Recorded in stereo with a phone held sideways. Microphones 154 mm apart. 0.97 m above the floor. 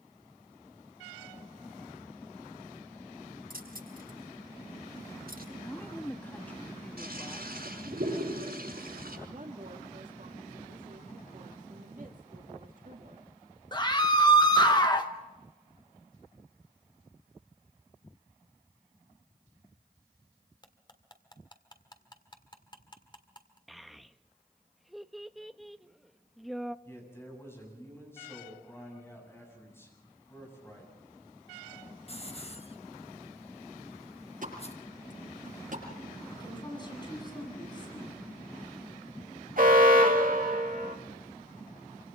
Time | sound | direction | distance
3.5 | keys jangling | 75° right (ahead or behind) | 7 m
5.5 | a woman speaking | 10° left (ahead or behind) | 1.1 m
7.0 | a toilet flushing | 80° right | 5.5 m
9.3 | a woman speaking | 65° right (ahead or behind) | 2 m
13.7 | a scream | 30° left (ahead or behind) | 0.8 m
20.6 | cutlery clinking | 30° left (ahead or behind) | 1.8 m
23.7 | a child speaking | centre (ahead or behind) | 0.8 m
26.9 | a man speaking | 15° left (ahead or behind) | 8 m
32.1 | a hiss | 40° left (ahead or behind) | 1.4 m
34.4 | a pop | 60° right (ahead or behind) | 7 m
36.3 | a woman speaking | 30° left (ahead or behind) | 7 m
39.6 | an alarm | 65° right (ahead or behind) | 2.5 m